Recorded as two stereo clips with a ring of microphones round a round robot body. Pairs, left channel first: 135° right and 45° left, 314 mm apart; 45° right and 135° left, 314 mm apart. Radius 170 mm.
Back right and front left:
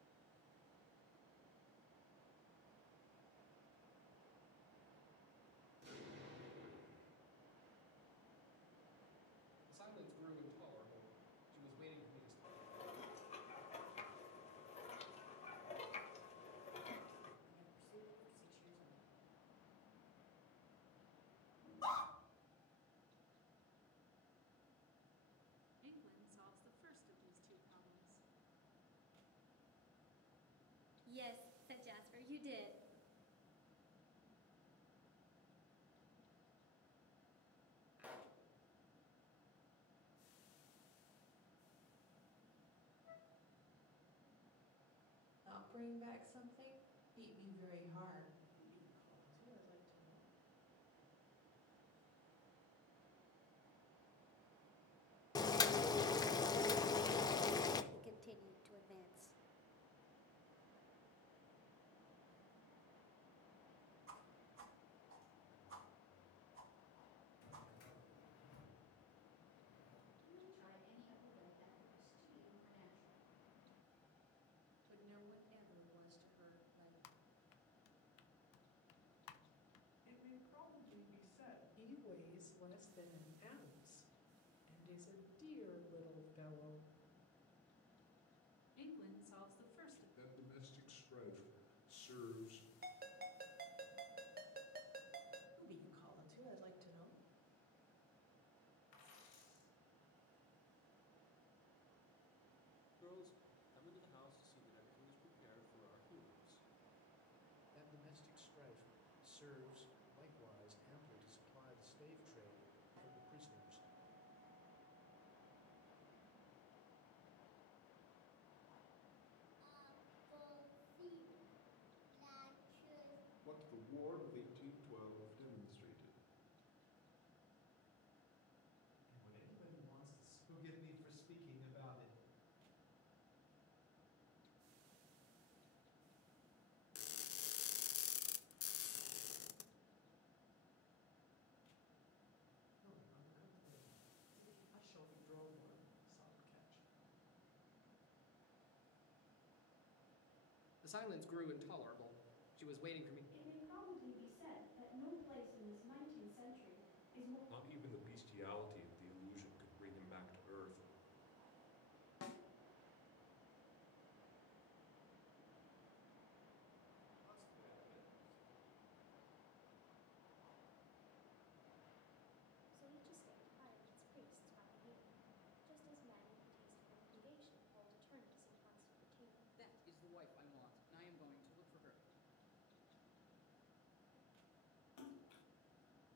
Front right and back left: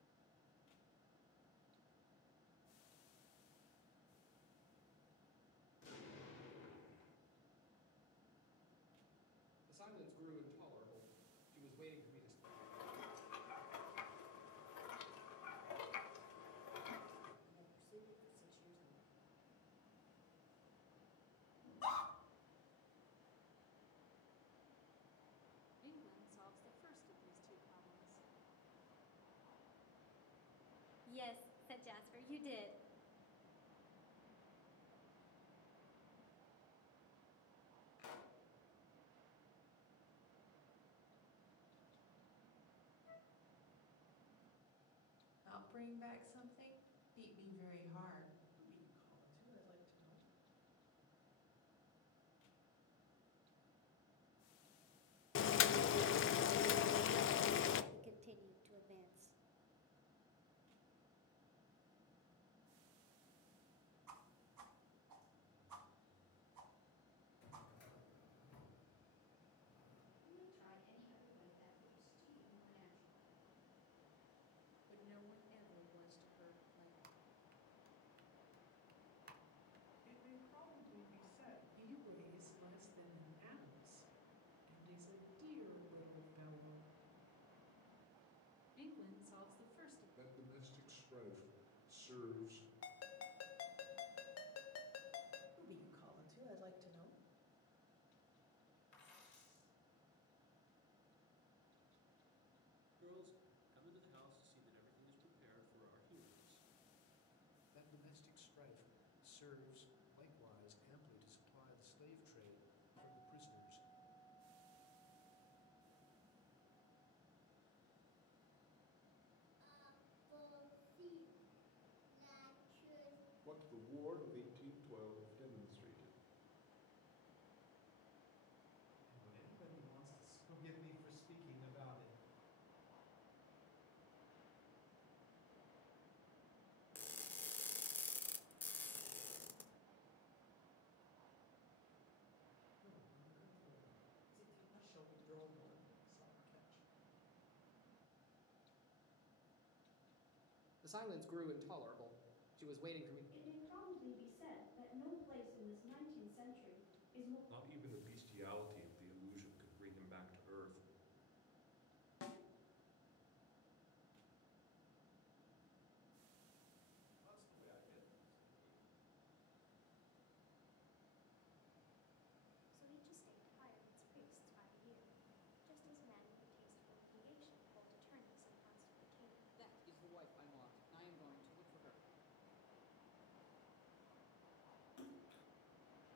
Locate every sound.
5.7 s an explosion: 5° right, 2 m
9.7 s a man speaking: 75° left, 3 m
12.4 s dishes clattering: 65° right, 1.0 m
17.4 s a woman speaking: 120° right, 4 m
21.6 s a scream: 55° right, 3.5 m
25.8 s a woman speaking: 30° left, 1.0 m
31.1 s a woman speaking: 35° left, 1.0 m
38.0 s a pop: 40° right, 1.1 m
43.0 s a flute: 100° right, 0.7 m
45.5 s a woman speaking: 25° right, 2.5 m
48.6 s a woman speaking: 10° right, 4 m
55.4 s boiling: 65° right, 0.6 m
57.9 s a woman speaking: 135° left, 0.8 m
64.1 s a whoosh: 100° left, 1.1 m
67.4 s a drawer: 85° right, 4.5 m
70.2 s a woman speaking: 70° right, 4.5 m
74.9 s a woman speaking: 10° left, 1.9 m
77.0 s typing on a keyboard: 160° right, 0.7 m
80.0 s a woman speaking: 100° right, 4 m
81.8 s a woman speaking: 155° left, 1.6 m
88.8 s a woman speaking: 105° right, 2.5 m
90.2 s a man speaking: 150° right, 1.6 m
92.8 s a ringtone: 10° right, 0.9 m
95.6 s a woman speaking: 55° left, 2.0 m
98.9 s a dropped coin: 105° right, 4 m
103.0 s a man speaking: 155° left, 1.3 m
107.7 s a man speaking: 40° right, 1.4 m
113.0 s a guitar: 30° left, 1.8 m
119.6 s singing: 80° left, 3 m
123.5 s a man speaking: 145° right, 1.4 m
129.1 s a man speaking: 105° right, 3.5 m
130.5 s a man speaking: 85° right, 1.8 m
136.9 s crushing: 125° right, 0.6 m
142.8 s a man speaking: 100° right, 4.5 m
144.7 s a woman speaking: 115° right, 1.6 m
150.8 s a man speaking: 155° right, 1.0 m
153.3 s a woman speaking: 105° right, 4.5 m
157.5 s a man speaking: straight behind, 1.4 m
162.2 s a snare drum: 95° right, 1.0 m
167.2 s a man speaking: 70° right, 3.5 m
172.7 s a woman speaking: 30° right, 1.8 m
179.6 s a man speaking: 105° right, 0.8 m
185.0 s a splash: 100° right, 1.0 m